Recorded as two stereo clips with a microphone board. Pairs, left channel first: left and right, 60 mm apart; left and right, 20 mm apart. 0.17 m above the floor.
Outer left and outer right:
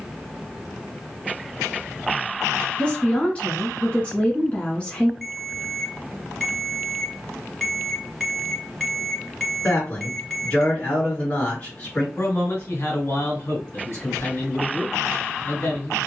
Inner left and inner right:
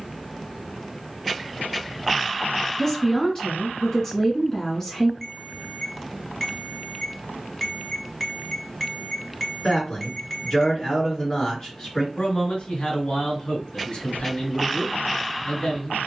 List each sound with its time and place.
2.8 s a woman speaking: 20° left (ahead or behind), 1.3 m
5.2 s a ringtone: 5° left (ahead or behind), 1.5 m
9.6 s a man speaking: 25° left (ahead or behind), 2.0 m
12.2 s a man speaking: 45° left (ahead or behind), 1.6 m